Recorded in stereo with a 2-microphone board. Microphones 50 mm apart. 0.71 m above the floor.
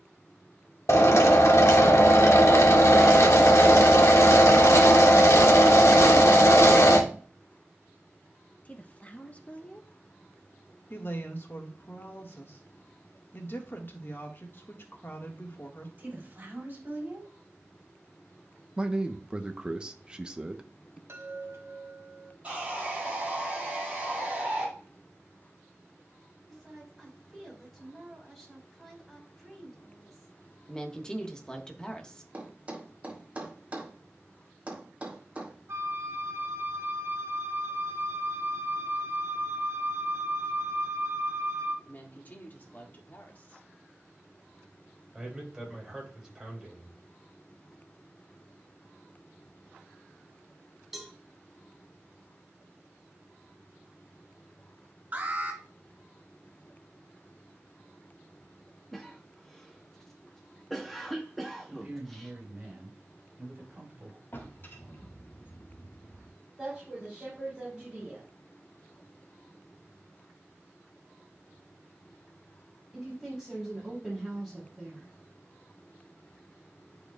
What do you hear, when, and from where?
0.9 s a drill: 70° left (ahead or behind), 1.2 m
8.7 s a woman speaking: 30° left (ahead or behind), 0.9 m
10.9 s a woman speaking: 50° left (ahead or behind), 1.5 m
16.0 s a woman speaking: 45° right (ahead or behind), 4 m
18.8 s a man speaking: 20° right (ahead or behind), 0.9 m
21.1 s a chime: 60° right (ahead or behind), 1.6 m
22.4 s sawing: 25° right (ahead or behind), 5.5 m
26.5 s a woman speaking: centre (ahead or behind), 4.5 m
30.7 s a woman speaking: 15° left (ahead or behind), 1.2 m
32.3 s a thud: 25° right (ahead or behind), 2 m
35.7 s a flute: 60° right (ahead or behind), 1.0 m
41.9 s a woman speaking: 40° left (ahead or behind), 1.6 m
45.1 s a man speaking: 15° right (ahead or behind), 3.5 m
50.9 s a cowbell: 5° right (ahead or behind), 1.8 m
55.1 s an alarm: 35° right (ahead or behind), 2.5 m
58.9 s a cough: 5° left (ahead or behind), 0.7 m
61.7 s a man speaking: 30° right (ahead or behind), 4.5 m
64.3 s a drawer: 50° left (ahead or behind), 2.5 m
66.6 s a woman speaking: 20° right (ahead or behind), 4.5 m
72.9 s a woman speaking: 10° right (ahead or behind), 5.5 m